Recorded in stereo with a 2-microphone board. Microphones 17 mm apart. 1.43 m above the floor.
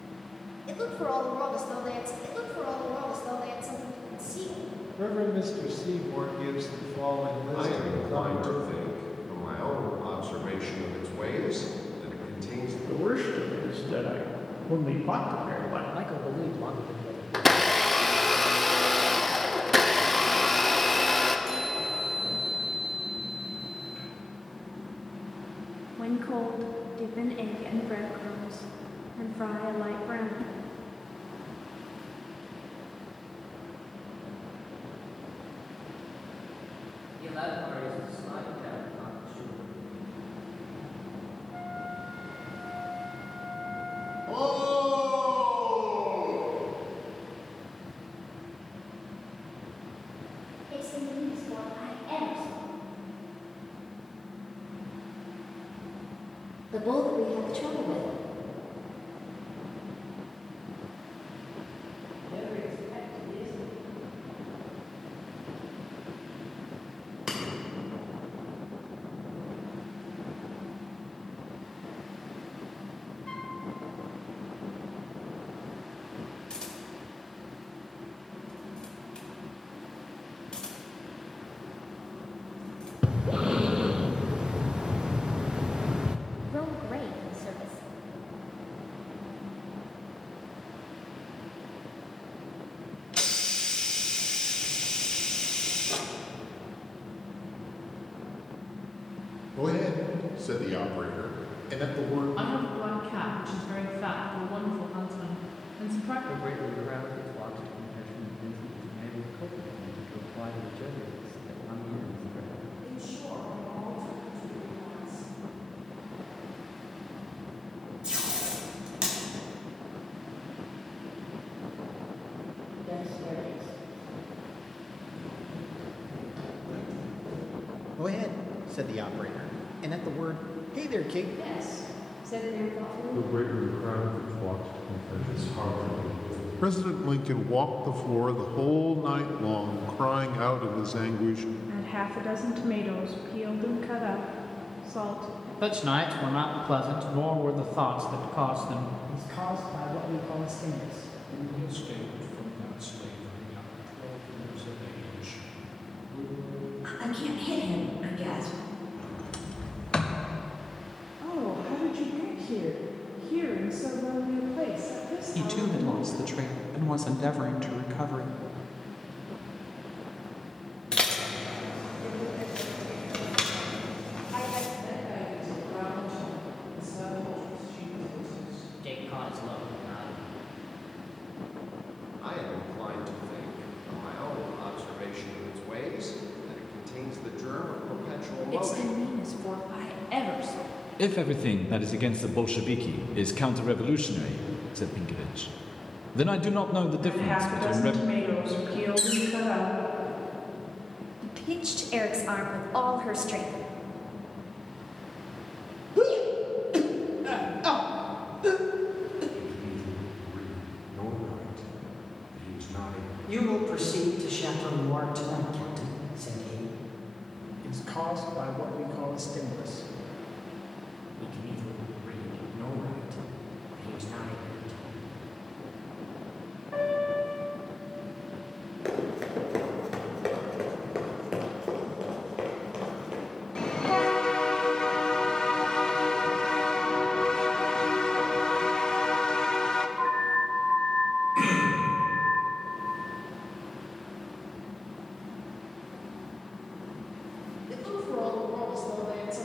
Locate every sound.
0.7 s a woman speaking: 55° left (ahead or behind), 1.0 m
2.2 s a woman speaking: 45° right (ahead or behind), 2.0 m
5.0 s a man speaking: 25° right (ahead or behind), 1.6 m
7.5 s a man speaking: 35° left (ahead or behind), 1.9 m
12.9 s a man speaking: 25° right (ahead or behind), 0.8 m
15.9 s a man speaking: 45° right (ahead or behind), 1.0 m
17.3 s a blender: 10° left (ahead or behind), 0.6 m
21.5 s a chime: 25° right (ahead or behind), 2.5 m
26.0 s a woman speaking: 40° left (ahead or behind), 1.5 m
30.4 s a whoosh: 10° left (ahead or behind), 0.8 m
37.2 s a man speaking: 85° right, 4 m
41.5 s a flute: 25° right (ahead or behind), 0.8 m
44.3 s a shout: 50° right (ahead or behind), 2.5 m
50.7 s a woman speaking: 85° right, 3.5 m
56.7 s a woman speaking: 80° left, 1.8 m
62.2 s a woman speaking: 85° right, 4 m
67.3 s breaking glass: 35° right (ahead or behind), 2.5 m
73.3 s a flute: 70° left (ahead or behind), 1.1 m
76.5 s a camera shutter: 60° left (ahead or behind), 2.0 m
83.0 s breathing: 55° right (ahead or behind), 0.5 m
86.4 s a woman speaking: 55° left (ahead or behind), 0.6 m
93.1 s a hiss: 50° left (ahead or behind), 0.5 m
99.6 s a man speaking: 10° left (ahead or behind), 1.5 m
102.4 s a woman speaking: centre (ahead or behind), 1.1 m
106.3 s a man speaking: 80° left, 1.3 m
112.8 s a woman speaking: 35° right (ahead or behind), 3 m
118.0 s tape being pulled: 70° right (ahead or behind), 2.0 m
122.9 s footsteps: 40° right (ahead or behind), 1.8 m; by 127.4 s 35° right (ahead or behind), 4 m
128.0 s a man speaking: 45° right (ahead or behind), 0.5 m
131.4 s a woman speaking: 20° right (ahead or behind), 2 m
133.1 s a man speaking: 80° left, 0.9 m
135.1 s a man speaking: 35° right (ahead or behind), 3.5 m
136.6 s a man speaking: 40° left (ahead or behind), 0.5 m
141.7 s a woman speaking: 55° right (ahead or behind), 0.6 m
145.6 s a man speaking: 60° right (ahead or behind), 0.7 m
149.1 s a man speaking: 65° right (ahead or behind), 1.0 m
151.3 s a man speaking: 40° right (ahead or behind), 2 m
156.8 s a woman speaking: 55° right (ahead or behind), 4 m
159.0 s a sliding door: 65° left (ahead or behind), 0.8 m
161.2 s a woman speaking: 60° right (ahead or behind), 0.9 m
165.3 s a woman speaking: 30° left (ahead or behind), 0.7 m
170.9 s dishes clattering: 55° left (ahead or behind), 1.1 m
174.8 s a woman speaking: 40° right (ahead or behind), 4 m
178.8 s a man speaking: centre (ahead or behind), 1.8 m
182.2 s a man speaking: 20° right (ahead or behind), 1.5 m
188.5 s a woman speaking: 10° left (ahead or behind), 1.3 m
191.0 s a man speaking: 70° left (ahead or behind), 0.6 m
197.0 s a woman speaking: 15° left (ahead or behind), 2 m
199.0 s a bird: 45° left (ahead or behind), 1.7 m
201.2 s a woman speaking: 50° right (ahead or behind), 0.9 m
206.0 s a shout: 60° right (ahead or behind), 1.1 m
209.3 s a man speaking: 70° left (ahead or behind), 2 m
213.3 s a man speaking: 35° left (ahead or behind), 2 m
217.6 s a man speaking: 20° right (ahead or behind), 1.7 m
221.2 s a man speaking: 40° right (ahead or behind), 1.8 m
226.7 s a piano: 80° right, 3.5 m
228.8 s running footsteps: 15° left (ahead or behind), 1.4 m; by 233.3 s 55° right (ahead or behind), 2.5 m
233.6 s a bell: 45° left (ahead or behind), 0.6 m
240.0 s an alarm: 45° right (ahead or behind), 3.5 m
241.3 s throat clearing: 50° right (ahead or behind), 3.5 m
247.7 s a woman speaking: 5° right (ahead or behind), 2 m